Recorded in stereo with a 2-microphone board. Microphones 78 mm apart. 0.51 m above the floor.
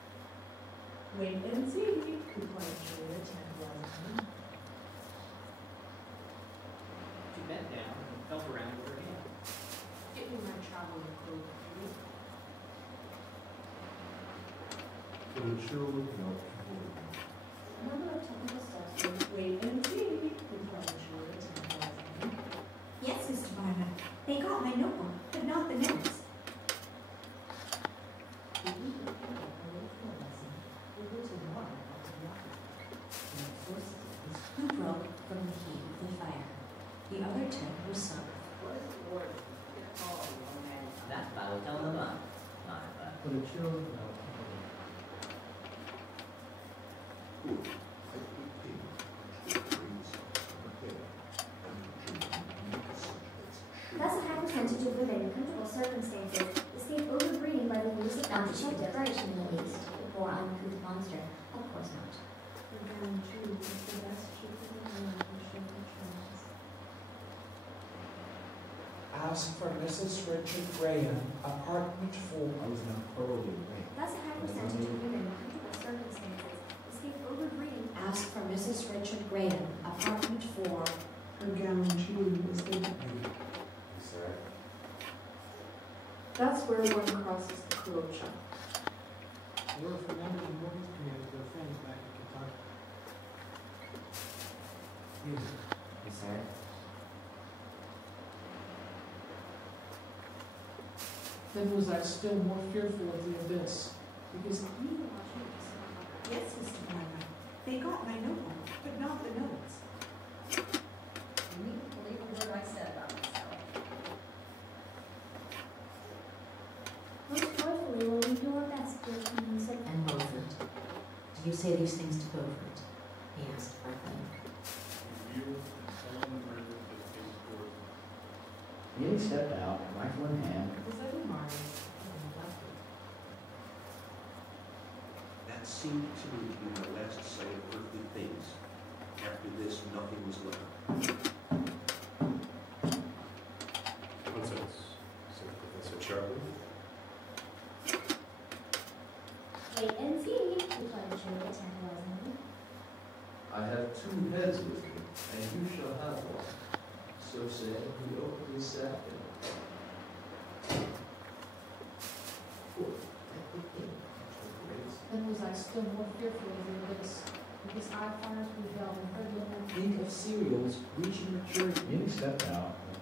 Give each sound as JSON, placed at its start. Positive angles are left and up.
{"t": 1.1, "sound": "a woman speaking", "side_deg": -50, "distance_m": 1.9}
{"t": 7.3, "sound": "a man speaking", "side_deg": -25, "distance_m": 0.9}
{"t": 10.1, "sound": "a woman speaking", "side_deg": -15, "distance_m": 1.2}
{"t": 15.3, "sound": "a man speaking", "side_deg": 10, "distance_m": 1.2}
{"t": 17.8, "sound": "a woman speaking", "side_deg": -60, "distance_m": 2.0}
{"t": 19.3, "sound": "a woman speaking", "side_deg": -50, "distance_m": 1.9}
{"t": 23.0, "sound": "a woman speaking", "side_deg": 20, "distance_m": 1.0}
{"t": 28.6, "sound": "a man speaking", "side_deg": 40, "distance_m": 1.1}
{"t": 34.6, "sound": "a woman speaking", "side_deg": -10, "distance_m": 1.2}
{"t": 38.6, "sound": "a man speaking", "side_deg": -35, "distance_m": 1.1}
{"t": 41.0, "sound": "a man speaking", "side_deg": 20, "distance_m": 1.2}
{"t": 43.2, "sound": "a man speaking", "side_deg": 25, "distance_m": 0.9}
{"t": 47.4, "sound": "a man speaking", "side_deg": -45, "distance_m": 1.2}
{"t": 54.0, "sound": "a woman speaking", "side_deg": 40, "distance_m": 0.9}
{"t": 58.3, "sound": "a woman speaking", "side_deg": -10, "distance_m": 2.5}
{"t": 62.7, "sound": "a woman speaking", "side_deg": 30, "distance_m": 0.8}
{"t": 69.1, "sound": "a woman speaking", "side_deg": 55, "distance_m": 2.0}
{"t": 72.6, "sound": "a man speaking", "side_deg": 40, "distance_m": 1.8}
{"t": 74.0, "sound": "a woman speaking", "side_deg": 0, "distance_m": 0.7}
{"t": 78.0, "sound": "a woman speaking", "side_deg": 5, "distance_m": 1.7}
{"t": 81.4, "sound": "a woman speaking", "side_deg": 35, "distance_m": 1.5}
{"t": 83.0, "sound": "a man speaking", "side_deg": 55, "distance_m": 2.0}
{"t": 86.4, "sound": "a woman speaking", "side_deg": -30, "distance_m": 1.4}
{"t": 89.8, "sound": "a man speaking", "side_deg": 10, "distance_m": 0.7}
{"t": 95.2, "sound": "a man speaking", "side_deg": -20, "distance_m": 0.9}
{"t": 101.5, "sound": "a woman speaking", "side_deg": -20, "distance_m": 0.9}
{"t": 104.8, "sound": "a woman speaking", "side_deg": 10, "distance_m": 0.8}
{"t": 106.3, "sound": "a woman speaking", "side_deg": 20, "distance_m": 0.7}
{"t": 111.5, "sound": "a woman speaking", "side_deg": -15, "distance_m": 2.5}
{"t": 117.3, "sound": "a woman speaking", "side_deg": 30, "distance_m": 0.9}
{"t": 119.8, "sound": "a woman speaking", "side_deg": 0, "distance_m": 1.1}
{"t": 125.0, "sound": "a man speaking", "side_deg": 15, "distance_m": 1.2}
{"t": 128.9, "sound": "a man speaking", "side_deg": -25, "distance_m": 1.3}
{"t": 130.8, "sound": "a woman speaking", "side_deg": 45, "distance_m": 1.2}
{"t": 135.5, "sound": "a man speaking", "side_deg": -10, "distance_m": 0.8}
{"t": 140.9, "sound": "footsteps", "side_deg": -75, "distance_m": 2.0}
{"t": 144.3, "sound": "a man speaking", "side_deg": 0, "distance_m": 0.9}
{"t": 149.7, "sound": "a woman speaking", "side_deg": -5, "distance_m": 2.5}
{"t": 153.5, "sound": "a man speaking", "side_deg": 45, "distance_m": 1.7}
{"t": 159.4, "sound": "a microwave", "side_deg": 60, "distance_m": 1.4}
{"t": 162.8, "sound": "a man speaking", "side_deg": 40, "distance_m": 1.1}
{"t": 165.1, "sound": "a woman speaking", "side_deg": -15, "distance_m": 2.0}
{"t": 169.7, "sound": "a woman speaking", "side_deg": -25, "distance_m": 0.9}
{"t": 171.8, "sound": "a man speaking", "side_deg": 20, "distance_m": 1.4}